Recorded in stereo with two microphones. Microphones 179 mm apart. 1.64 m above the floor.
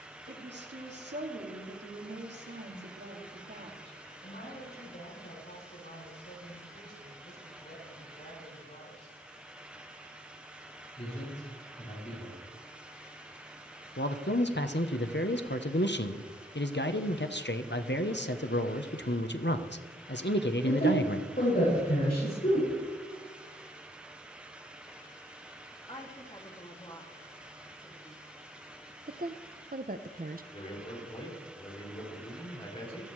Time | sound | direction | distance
0.3 | a woman speaking | 75° right (ahead or behind) | 3 m
4.2 | a woman speaking | 70° left (ahead or behind) | 8 m
11.0 | a man speaking | 40° left (ahead or behind) | 5.5 m
14.0 | a man speaking | 75° left (ahead or behind) | 1.1 m
20.6 | a woman speaking | 55° left (ahead or behind) | 7 m
25.9 | a woman speaking | 30° left (ahead or behind) | 3 m
29.1 | a woman speaking | 55° right (ahead or behind) | 0.8 m
30.5 | a man speaking | 30° left (ahead or behind) | 5.5 m